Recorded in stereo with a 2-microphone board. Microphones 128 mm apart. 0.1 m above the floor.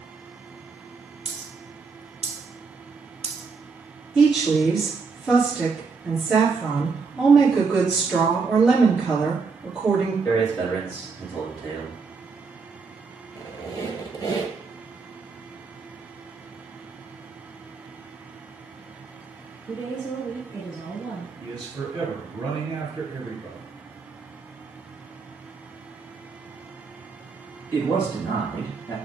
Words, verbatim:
Peach leaves, fustic, and saffron all make a good straw or lemon color according to various veterans and told the tale. Two days or a week, it is all one. He is forever running after everybody. It was denied.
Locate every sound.
1.2 s a dropped coin: 55° right (ahead or behind), 0.9 m
4.2 s a woman speaking: 5° right (ahead or behind), 2.0 m
10.2 s a man speaking: 20° left (ahead or behind), 2.5 m
13.3 s a squeak: 30° left (ahead or behind), 0.7 m
19.7 s a woman speaking: 25° left (ahead or behind), 1.3 m
21.4 s a man speaking: 35° right (ahead or behind), 1.8 m
27.7 s a man speaking: 20° left (ahead or behind), 1.9 m